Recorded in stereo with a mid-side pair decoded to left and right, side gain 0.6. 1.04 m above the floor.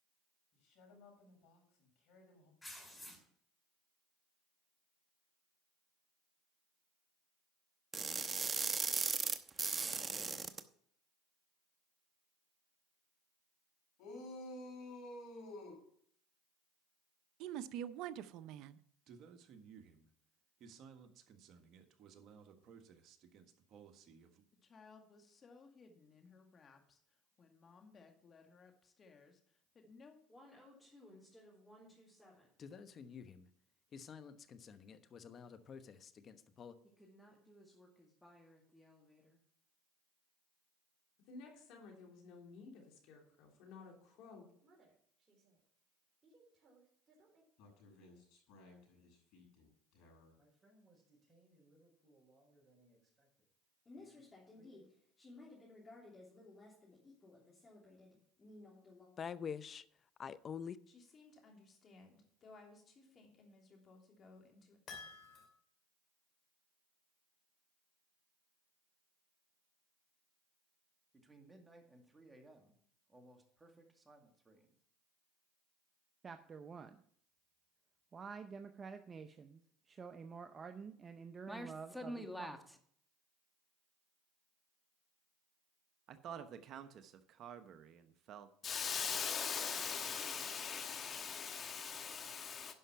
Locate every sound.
0.5 s a woman speaking: 65° left, 7 m
2.6 s tearing paper: 15° left, 4.5 m
7.9 s crushing: 25° right, 0.8 m
14.0 s a shout: 65° left, 6 m
17.4 s a woman speaking: 65° right, 0.6 m
19.1 s a man speaking: 55° right, 1.5 m
24.5 s a woman speaking: 40° left, 2 m
30.3 s a woman speaking: 15° left, 3.5 m
32.6 s a man speaking: 40° left, 1.0 m
36.8 s a woman speaking: 5° left, 2.0 m
41.2 s a woman speaking: 70° left, 3 m
44.6 s a woman speaking: 30° right, 3.5 m
47.6 s a man speaking: 65° left, 7 m
50.4 s a man speaking: 20° right, 5 m
53.9 s a woman speaking: 30° left, 3 m
59.2 s a woman speaking: 40° left, 0.5 m
60.9 s a woman speaking: 40° left, 3 m
64.9 s a chime: 50° left, 2.5 m
71.1 s a man speaking: 15° right, 2.5 m
76.2 s a man speaking: 30° right, 0.6 m
81.5 s a man speaking: straight ahead, 1.5 m
86.1 s a man speaking: 55° right, 0.9 m
88.6 s a hiss: 40° left, 1.1 m